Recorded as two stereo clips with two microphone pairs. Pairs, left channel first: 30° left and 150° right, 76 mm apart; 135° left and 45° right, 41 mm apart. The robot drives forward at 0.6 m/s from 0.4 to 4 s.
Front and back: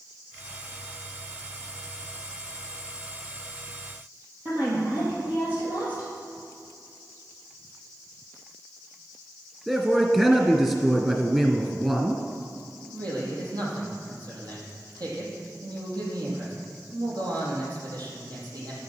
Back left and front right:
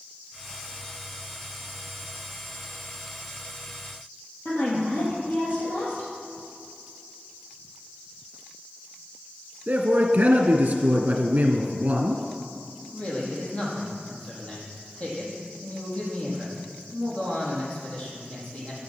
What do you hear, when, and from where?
4.5 s a woman speaking: 145° left, 4 m
9.7 s a man speaking: 80° right, 1.6 m
12.9 s a man speaking: 165° right, 4.5 m